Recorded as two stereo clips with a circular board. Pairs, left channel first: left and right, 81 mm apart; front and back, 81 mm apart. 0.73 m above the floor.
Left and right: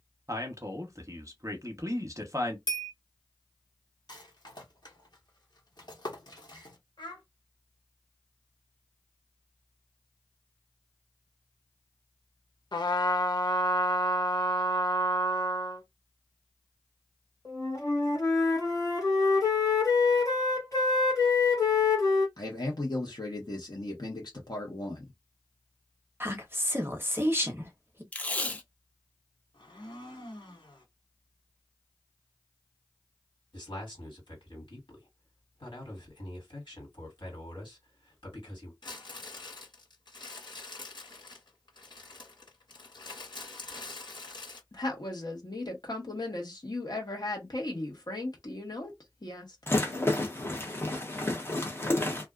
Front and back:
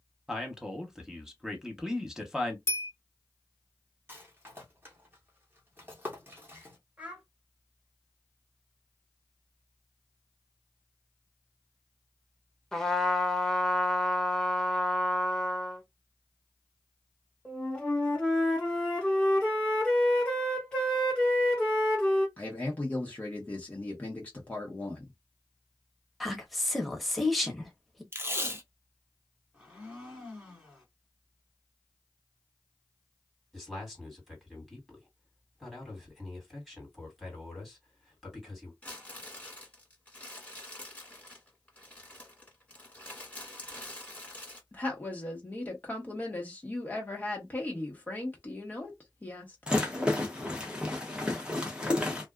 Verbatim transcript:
I am told that he is greatly pleased at finding... I have amply illustrated this in the appendix to part one. Lack of civilization. He... This last news affected him deeply, not out of any affection for Feroras, but because he... That was as neat a compliment as you ever had paid you, Frank. Do you know it? He asked.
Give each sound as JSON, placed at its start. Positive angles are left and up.
{"t": 0.3, "sound": "a man speaking", "azimuth_deg": -100, "distance_m": 0.8}
{"t": 2.7, "sound": "a bell", "azimuth_deg": 50, "distance_m": 1.5}
{"t": 4.1, "sound": "a rattle", "azimuth_deg": 115, "distance_m": 1.1}
{"t": 7.0, "sound": "a child speaking", "azimuth_deg": 105, "distance_m": 1.4}
{"t": 12.7, "sound": "a trumpet", "azimuth_deg": 85, "distance_m": 0.7}
{"t": 17.4, "sound": "a flute", "azimuth_deg": 70, "distance_m": 1.3}
{"t": 22.4, "sound": "a man speaking", "azimuth_deg": 70, "distance_m": 1.1}
{"t": 26.2, "sound": "a woman speaking", "azimuth_deg": -90, "distance_m": 0.8}
{"t": 28.1, "sound": "tape being pulled", "azimuth_deg": 150, "distance_m": 0.5}
{"t": 29.5, "sound": "a blender", "azimuth_deg": 100, "distance_m": 1.7}
{"t": 33.5, "sound": "a man speaking", "azimuth_deg": 90, "distance_m": 2.0}
{"t": 38.8, "sound": "crumpling", "azimuth_deg": 70, "distance_m": 1.6}
{"t": 44.7, "sound": "a woman speaking", "azimuth_deg": 65, "distance_m": 1.2}
{"t": 49.7, "sound": "a rattle", "azimuth_deg": 115, "distance_m": 0.8}